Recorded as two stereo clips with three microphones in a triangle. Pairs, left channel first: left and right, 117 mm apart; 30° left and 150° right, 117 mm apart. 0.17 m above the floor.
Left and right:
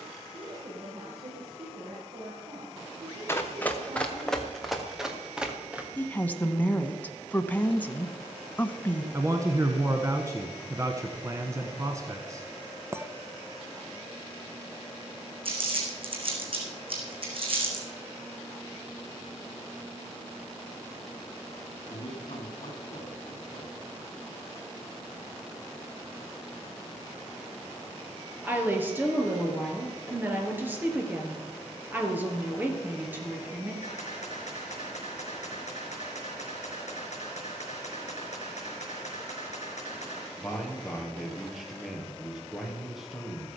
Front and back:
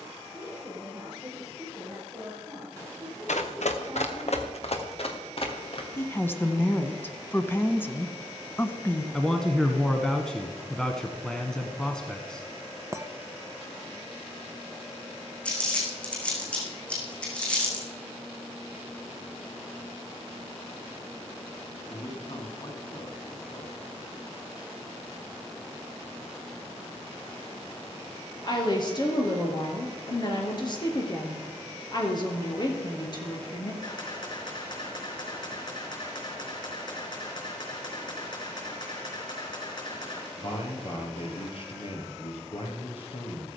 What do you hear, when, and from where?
0.3 s a woman speaking: 65° right, 7.5 m
3.3 s running footsteps: 20° left, 2.5 m; by 5.9 s 10° right, 3.5 m
6.0 s a woman speaking: 45° left, 1.1 m
9.1 s a man speaking: 50° right, 1.2 m
12.9 s a clink: 130° right, 0.7 m
15.4 s crumpling: 50° right, 4.5 m
21.9 s a man speaking: 70° left, 6 m
28.4 s a woman speaking: 15° right, 3.5 m
33.8 s a camera shutter: 80° left, 5 m
40.4 s a man speaking: straight ahead, 4 m